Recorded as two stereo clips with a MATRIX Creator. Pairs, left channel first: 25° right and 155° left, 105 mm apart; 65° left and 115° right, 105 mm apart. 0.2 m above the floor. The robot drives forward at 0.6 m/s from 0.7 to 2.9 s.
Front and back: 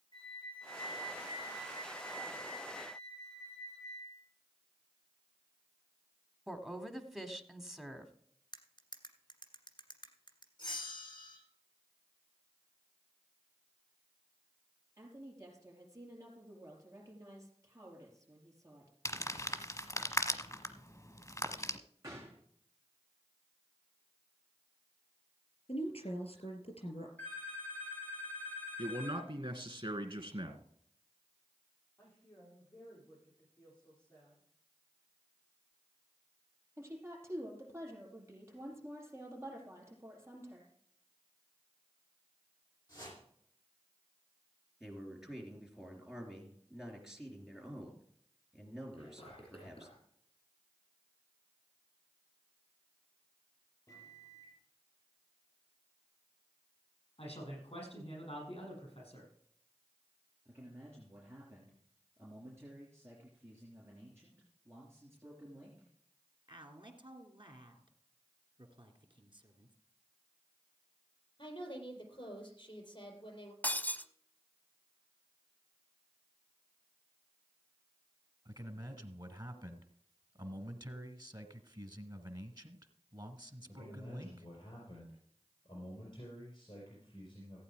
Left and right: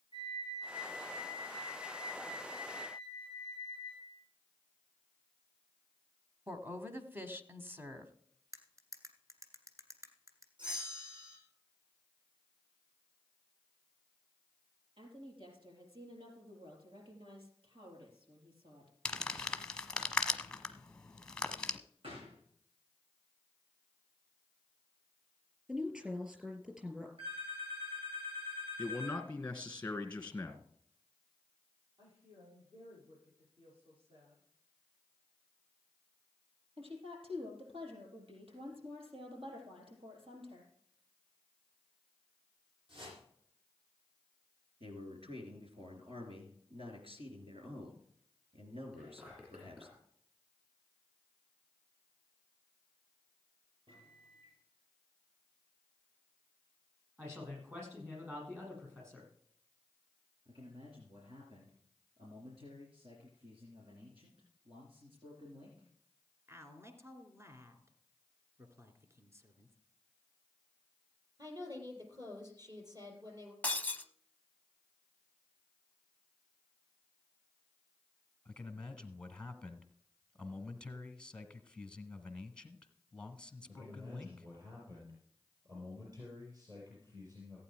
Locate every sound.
0.1 s a flute: 70° right, 6.5 m; by 4.2 s 80° right, 6 m
6.5 s a woman speaking: 120° right, 1.0 m
8.5 s cutlery clinking: 60° right, 1.6 m
10.6 s a bell: 70° right, 9 m
15.0 s a woman speaking: 145° right, 5.5 m
19.1 s crumpling: 5° right, 1.0 m
22.0 s a gunshot: 145° right, 4 m
25.7 s a woman speaking: 35° right, 4 m
27.2 s a phone ringing: 95° right, 7.5 m
28.8 s a man speaking: 140° left, 2 m
32.0 s a woman speaking: 85° right, 8 m
36.8 s a woman speaking: 140° right, 4.5 m
42.9 s a whoosh: 80° right, 8 m
44.8 s a man speaking: 115° right, 3.5 m
48.9 s whispering: 40° right, 4.5 m
53.9 s a microwave: 85° right, 4.5 m
57.2 s a man speaking: 45° right, 7.5 m
60.5 s a man speaking: 135° right, 3.5 m
66.5 s a man speaking: 175° right, 2 m
71.4 s a woman speaking: 65° right, 4 m
73.6 s breaking glass: 25° left, 0.8 m
78.5 s a man speaking: 145° left, 1.4 m
83.7 s a man speaking: 65° right, 4.5 m